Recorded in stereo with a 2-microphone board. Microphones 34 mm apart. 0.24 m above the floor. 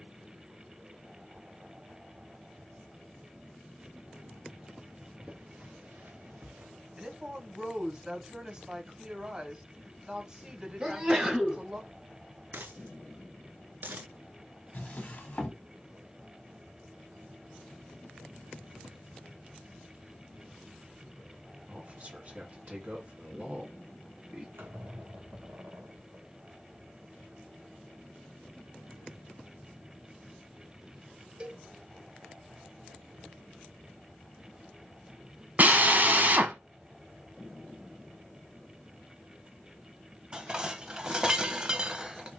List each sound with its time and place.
5.2 s footsteps: 40° right (ahead or behind), 1.5 m; by 6.7 s 85° right, 1.9 m
7.0 s a woman speaking: 25° right (ahead or behind), 1.2 m
10.8 s a sneeze: 25° right (ahead or behind), 1.3 m
12.5 s a dropped coin: 60° right (ahead or behind), 0.7 m
14.7 s a drawer: 45° left (ahead or behind), 0.9 m
21.7 s a man speaking: 45° right (ahead or behind), 2 m
24.6 s a squeak: 85° right, 1.4 m
31.4 s a cowbell: 30° right (ahead or behind), 0.6 m
35.6 s a drill: 50° right (ahead or behind), 0.8 m
40.3 s dishes clattering: 25° right (ahead or behind), 0.7 m